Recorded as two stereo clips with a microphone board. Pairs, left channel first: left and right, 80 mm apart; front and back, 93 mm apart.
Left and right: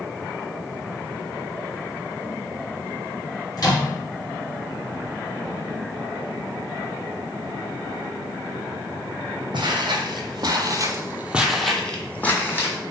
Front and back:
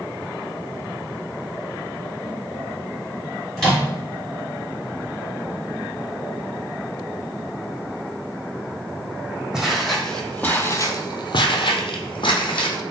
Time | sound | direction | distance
3.6 | a microwave | 80° left | 2 m
9.5 | footsteps | 95° right | 0.9 m